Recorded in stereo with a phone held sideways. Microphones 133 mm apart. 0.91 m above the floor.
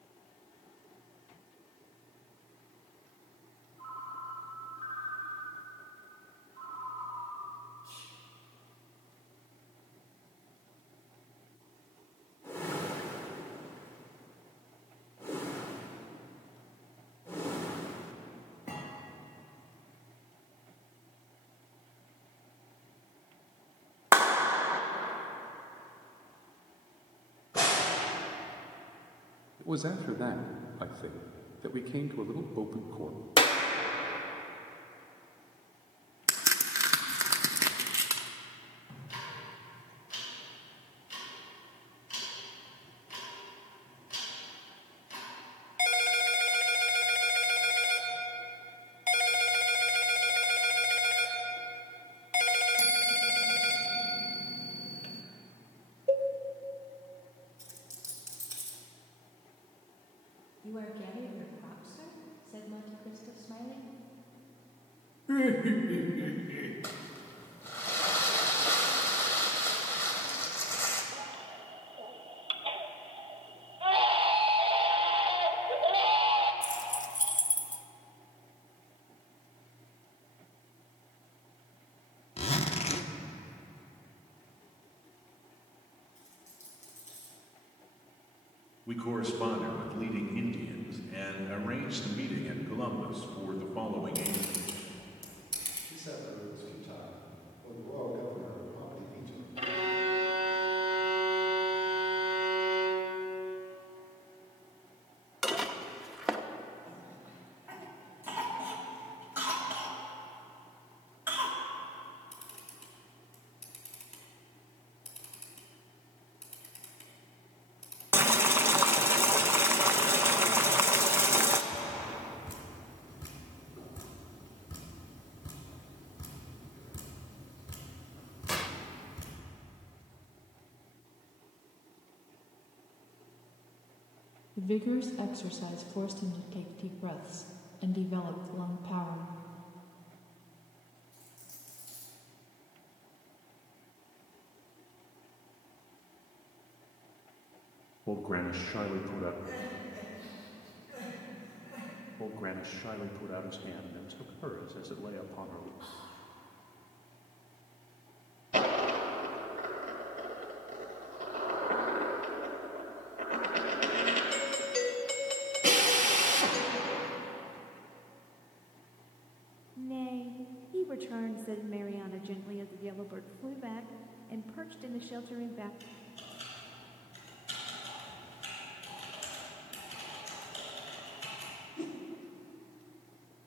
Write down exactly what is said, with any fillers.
It was after that, I think, that we came to a little open court. You are gathering your crops, sir? Said Monte Cristo, smiling. We corresponded with leading Indians and arranged a meeting at Columbus for the following evening. This effort was futile, for the royal governor of Ponte Vito. Vigorous exercise forced him to take deep breaths and develop lung power. Old Granish shyly put out Old Granish shyly put out his hand and took hers as it lay upon her lips. Said Mariana gently as the yellow bird flew back and perched in the sheltering back.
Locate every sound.
3.8 s a ringtone: 45° left (ahead or behind), 1.9 m
7.8 s whispering: 25° left (ahead or behind), 3 m
12.4 s a whoosh: 15° left (ahead or behind), 1.1 m
18.7 s a thud: 70° left (ahead or behind), 3 m
24.1 s a clap: 15° right (ahead or behind), 0.6 m
27.5 s a crack: 25° left (ahead or behind), 4 m
29.6 s a man speaking: 35° right (ahead or behind), 0.7 m
33.4 s a clap: 40° left (ahead or behind), 1.0 m
36.3 s a crack: 20° right (ahead or behind), 0.7 m
38.9 s ticking: 80° left, 4 m
45.8 s a ringtone: 70° left (ahead or behind), 0.8 m
52.8 s a chime: 55° left (ahead or behind), 0.7 m
56.1 s a cowbell: 50° right (ahead or behind), 0.7 m
57.6 s a dropped coin: 20° right (ahead or behind), 2 m
60.6 s a woman speaking: 20° left (ahead or behind), 1.2 m
65.3 s laughter: 45° left (ahead or behind), 1.5 m
66.8 s crumpling: 20° left (ahead or behind), 1.2 m
71.1 s a baby crying: 40° right (ahead or behind), 0.6 m
76.6 s keys jangling: 75° left (ahead or behind), 0.6 m
82.4 s a zipper: 50° left (ahead or behind), 0.5 m
86.2 s a dropped coin: 65° left (ahead or behind), 3.5 m
88.9 s a man speaking: centre (ahead or behind), 1.7 m
94.2 s a camera shutter: 40° left (ahead or behind), 2.5 m
95.9 s a man speaking: 75° left (ahead or behind), 4 m
99.6 s a violin: 50° right (ahead or behind), 1.4 m
105.4 s dishes clattering: centre (ahead or behind), 0.7 m
106.9 s a cough: 15° right (ahead or behind), 2.0 m
112.3 s a camera shutter: 60° left (ahead or behind), 2.5 m
118.1 s boiling: 20° right (ahead or behind), 0.5 m
121.7 s dripping: 35° left (ahead or behind), 2.5 m
128.5 s a gunshot: centre (ahead or behind), 0.7 m
134.6 s a woman speaking: 45° left (ahead or behind), 0.6 m
141.1 s a dropped coin: 85° left, 5 m
148.1 s a man speaking: 30° left (ahead or behind), 0.7 m
149.4 s crying: 25° left (ahead or behind), 4 m
152.2 s a man speaking: 30° left (ahead or behind), 0.8 m
155.8 s whispering: 45° left (ahead or behind), 2 m
158.5 s a dropped coin: 75° right (ahead or behind), 1.5 m
164.3 s a doorbell: 5° left (ahead or behind), 1.1 m
165.6 s a drill: 75° right (ahead or behind), 1.0 m
169.8 s a woman speaking: 15° right (ahead or behind), 0.6 m
175.8 s typing on a keyboard: 50° left (ahead or behind), 3.5 m
181.8 s a whoosh: 75° left (ahead or behind), 1.6 m